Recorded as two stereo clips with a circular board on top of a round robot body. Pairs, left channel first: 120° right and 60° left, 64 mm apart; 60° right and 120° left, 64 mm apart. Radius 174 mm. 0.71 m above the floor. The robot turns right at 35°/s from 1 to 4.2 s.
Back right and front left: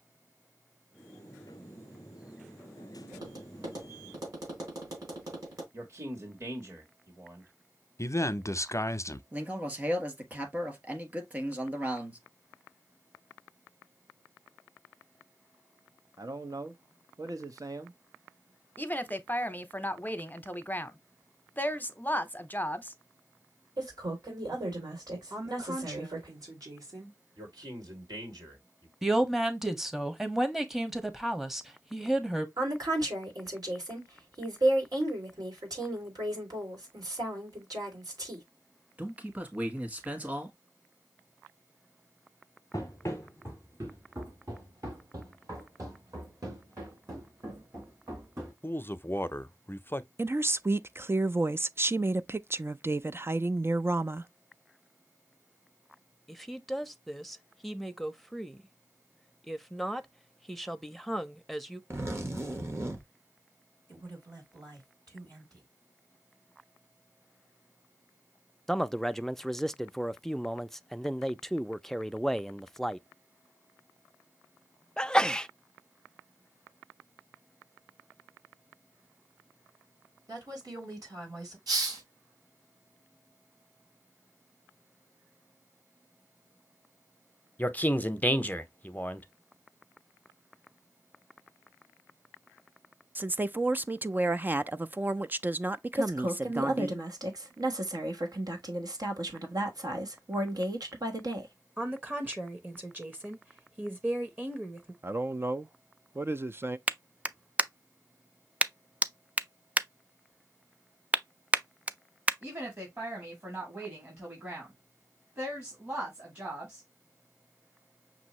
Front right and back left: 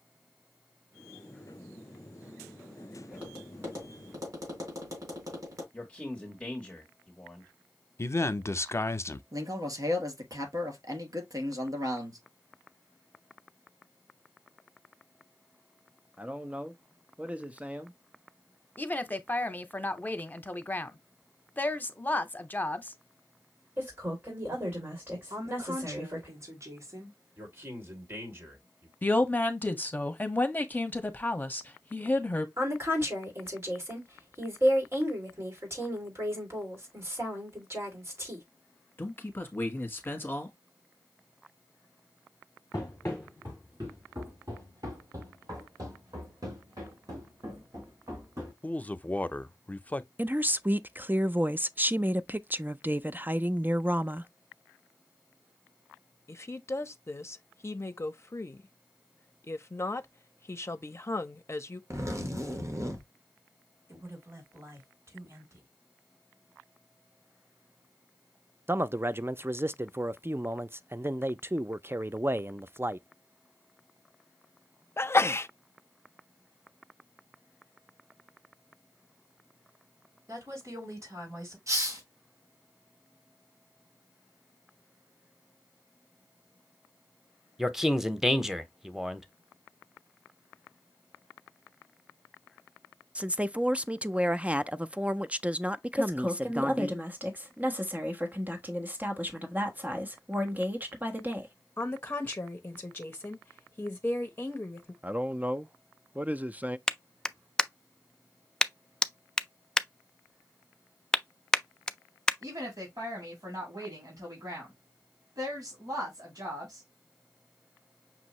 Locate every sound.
3.1 s tapping: 50° left, 4.5 m; by 5.6 s 90° left, 4.5 m
5.7 s a man speaking: 15° left, 1.5 m
8.0 s a man speaking: 90° right, 0.7 m
9.3 s a man speaking: 120° left, 2 m
16.2 s a man speaking: 55° left, 1.0 m
18.8 s a woman speaking: 90° right, 0.9 m
23.8 s a woman speaking: 70° left, 3 m
25.3 s a woman speaking: 85° left, 1.8 m
27.4 s a man speaking: 70° left, 2.5 m
29.0 s a woman speaking: 25° right, 1.1 m
32.6 s a woman speaking: 75° left, 3 m
39.0 s a man speaking: 5° right, 1.5 m
42.7 s running footsteps: 90° right, 0.7 m; by 48.5 s 95° left, 3.5 m
48.6 s a man speaking: 105° right, 0.7 m
50.2 s a woman speaking: 80° left, 0.5 m
56.3 s a woman speaking: 35° right, 0.8 m
61.9 s a zipper: 95° left, 1.6 m
63.9 s a man speaking: 75° left, 4 m
68.7 s a man speaking: 155° left, 0.5 m
75.0 s a sneeze: 50° right, 0.5 m
80.3 s a woman speaking: 80° left, 4 m
81.7 s a hiss: 80° left, 2.5 m
87.6 s a man speaking: 160° right, 0.9 m
93.2 s a woman speaking: 75° left, 0.6 m
96.0 s a woman speaking: 60° left, 1.4 m
101.8 s a woman speaking: straight ahead, 1.0 m
105.0 s a man speaking: 75° left, 0.6 m
106.9 s a clap: 10° left, 0.6 m
112.4 s a woman speaking: 105° left, 3 m